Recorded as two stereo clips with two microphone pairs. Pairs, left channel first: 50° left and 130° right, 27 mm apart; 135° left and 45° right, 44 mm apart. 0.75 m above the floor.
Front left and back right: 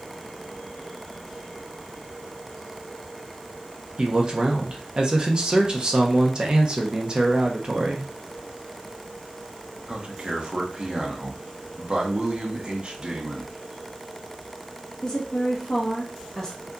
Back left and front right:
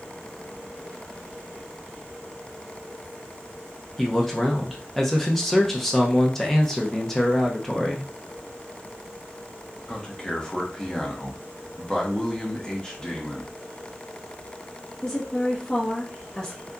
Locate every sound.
4.0 s a man speaking: 155° right, 0.6 m
9.9 s a man speaking: 160° right, 0.8 m
15.0 s a woman speaking: 80° left, 0.6 m